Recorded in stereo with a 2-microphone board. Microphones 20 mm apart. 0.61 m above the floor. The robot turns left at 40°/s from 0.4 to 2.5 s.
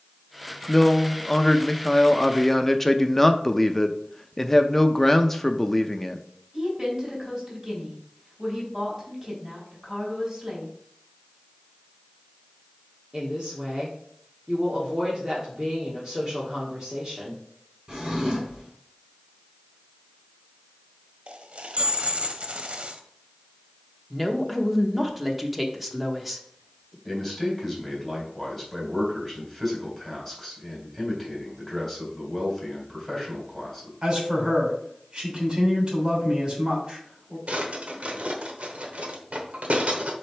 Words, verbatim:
No, honored Mikhail Averyanitch, I do not believe it, and have no grounds for believing it. He had been to the coast of Guinea, where he bought and kidnapped a cargo of slaves. In this way, you will avoid that bane of social conversation. No, I will not let you take this, Lois. A mistake is made likewise by workers in physical tasks in imitating the dress of the wealthy and professional classes. As for her, she continued to love me as much, or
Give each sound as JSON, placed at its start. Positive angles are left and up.
{"t": 0.7, "sound": "a man speaking", "side_deg": 15, "distance_m": 0.5}
{"t": 6.5, "sound": "a woman speaking", "side_deg": -30, "distance_m": 4.0}
{"t": 13.1, "sound": "a woman speaking", "side_deg": -20, "distance_m": 1.6}
{"t": 17.9, "sound": "a drawer", "side_deg": -30, "distance_m": 3.5}
{"t": 21.3, "sound": "a dropped coin", "side_deg": -65, "distance_m": 0.7}
{"t": 24.1, "sound": "a woman speaking", "side_deg": -5, "distance_m": 0.9}
{"t": 27.1, "sound": "a man speaking", "side_deg": 0, "distance_m": 3.0}
{"t": 34.0, "sound": "a man speaking", "side_deg": -40, "distance_m": 3.0}
{"t": 37.5, "sound": "a drawer", "side_deg": -75, "distance_m": 1.0}